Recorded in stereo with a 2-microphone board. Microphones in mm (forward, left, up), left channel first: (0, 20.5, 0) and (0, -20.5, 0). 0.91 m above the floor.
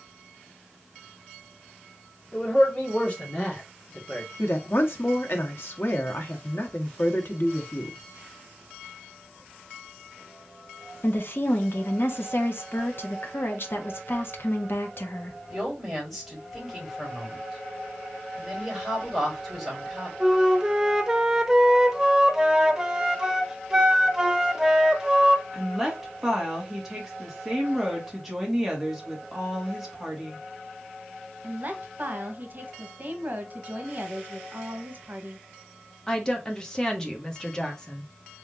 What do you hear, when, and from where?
2.3 s a man speaking: 30° left (ahead or behind), 1.7 m
4.4 s a woman speaking: 60° left (ahead or behind), 1.1 m
11.0 s a woman speaking: 55° left (ahead or behind), 1.0 m
15.5 s a woman speaking: 5° right (ahead or behind), 3 m
20.2 s a flute: 10° right (ahead or behind), 0.7 m
25.5 s a woman speaking: 5° right (ahead or behind), 1.9 m
31.4 s a woman speaking: 45° right (ahead or behind), 1.1 m
36.1 s a woman speaking: 15° left (ahead or behind), 1.3 m